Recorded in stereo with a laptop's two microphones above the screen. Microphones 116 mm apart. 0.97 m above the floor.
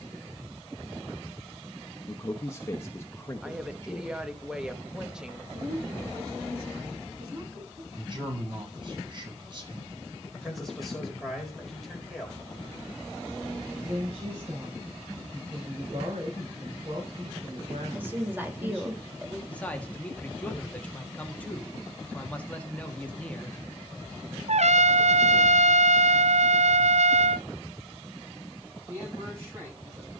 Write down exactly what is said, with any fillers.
Mukoki's face was crinkled. I have an idiotic way of flinching. Only because you're inside. He's not completely. The German officer shook his head. The princess was so surprised that she turned pale. Then she stopped. Because he was already between twelve feet from the ground. As soon as I feel that we... Besides, Dmitri Fyodorovich might come too. So I must let him know he is near. The Emperor shrank.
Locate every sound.
2.1 s a man speaking: 25° left (ahead or behind), 1.1 m
3.4 s a woman speaking: 5° right (ahead or behind), 1.2 m
5.5 s a woman speaking: 35° right (ahead or behind), 9 m
7.9 s a man speaking: 40° right (ahead or behind), 7 m
10.3 s a man speaking: 5° left (ahead or behind), 4.5 m
13.8 s a woman speaking: 45° right (ahead or behind), 4.5 m
17.9 s a woman speaking: 20° right (ahead or behind), 3.5 m
19.5 s a man speaking: 15° left (ahead or behind), 1.7 m
24.5 s a trumpet: 75° right (ahead or behind), 0.6 m
28.9 s a man speaking: 25° right (ahead or behind), 9 m